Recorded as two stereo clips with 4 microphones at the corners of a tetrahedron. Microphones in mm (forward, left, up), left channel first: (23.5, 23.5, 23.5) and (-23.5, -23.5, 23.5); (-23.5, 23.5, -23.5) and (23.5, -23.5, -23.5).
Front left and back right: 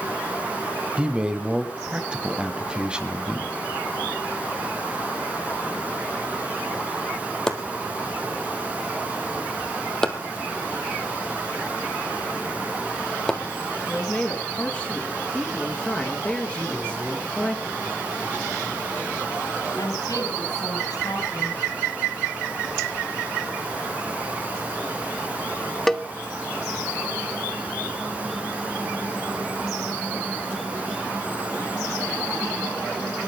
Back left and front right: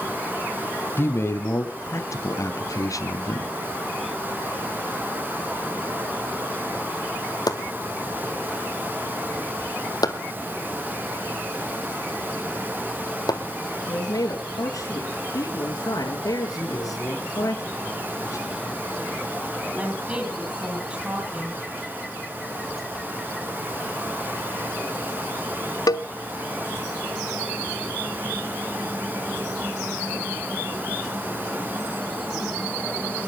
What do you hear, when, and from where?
1.0 s a man speaking: 160° left, 1.1 m; by 3.5 s 150° left, 2 m
7.5 s chopping: 125° left, 2.5 m
13.9 s a man speaking: 125° left, 3.5 m
16.6 s a man speaking: 165° left, 3.5 m
19.8 s a woman speaking: 25° left, 8.5 m
25.9 s a cowbell: 130° left, 0.6 m